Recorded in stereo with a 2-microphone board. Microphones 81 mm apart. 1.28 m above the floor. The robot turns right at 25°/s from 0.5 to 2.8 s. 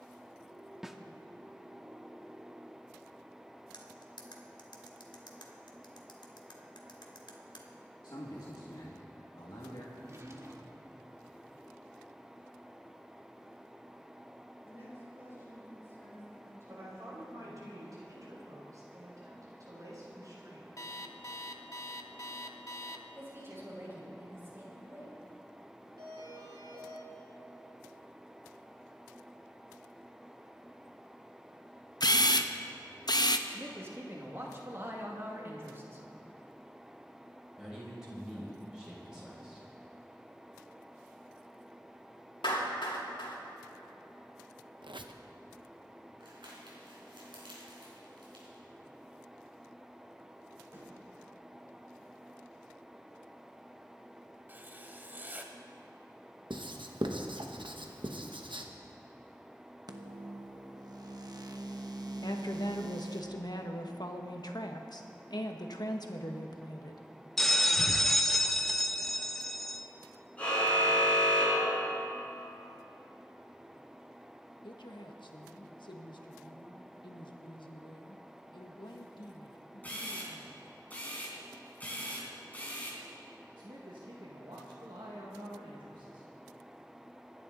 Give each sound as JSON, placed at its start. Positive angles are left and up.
{"t": 0.8, "sound": "a snare drum", "side_deg": -5, "distance_m": 0.8}
{"t": 3.7, "sound": "cutlery clinking", "side_deg": 70, "distance_m": 1.8}
{"t": 8.0, "sound": "a man speaking", "side_deg": 60, "distance_m": 2.5}
{"t": 9.9, "sound": "a drawer", "side_deg": -35, "distance_m": 1.3}
{"t": 14.7, "sound": "a woman speaking", "side_deg": -35, "distance_m": 6.0}
{"t": 16.7, "sound": "a woman speaking", "side_deg": -45, "distance_m": 5.5}
{"t": 20.8, "sound": "an alarm clock", "side_deg": 45, "distance_m": 0.9}
{"t": 23.1, "sound": "a woman speaking", "side_deg": -30, "distance_m": 5.5}
{"t": 26.0, "sound": "a doorbell", "side_deg": -70, "distance_m": 5.0}
{"t": 32.0, "sound": "a camera shutter", "side_deg": 55, "distance_m": 0.8}
{"t": 33.5, "sound": "a man speaking", "side_deg": -30, "distance_m": 2.5}
{"t": 37.6, "sound": "a man speaking", "side_deg": -10, "distance_m": 5.0}
{"t": 42.4, "sound": "a clap", "side_deg": 90, "distance_m": 2.5}
{"t": 44.8, "sound": "a squeak", "side_deg": -80, "distance_m": 0.8}
{"t": 46.2, "sound": "crumpling", "side_deg": -80, "distance_m": 4.5}
{"t": 50.7, "sound": "a snare drum", "side_deg": -35, "distance_m": 4.5}
{"t": 54.5, "sound": "writing", "side_deg": -25, "distance_m": 1.3}
{"t": 56.5, "sound": "writing", "side_deg": -85, "distance_m": 1.1}
{"t": 59.9, "sound": "a microwave", "side_deg": -55, "distance_m": 1.0}
{"t": 62.2, "sound": "a woman speaking", "side_deg": 60, "distance_m": 1.4}
{"t": 67.4, "sound": "a bell", "side_deg": 5, "distance_m": 0.7}
{"t": 70.4, "sound": "a car horn", "side_deg": 15, "distance_m": 6.0}
{"t": 74.6, "sound": "a woman speaking", "side_deg": 75, "distance_m": 1.4}
{"t": 79.8, "sound": "a camera shutter", "side_deg": 20, "distance_m": 3.0}
{"t": 83.6, "sound": "a man speaking", "side_deg": -75, "distance_m": 2.0}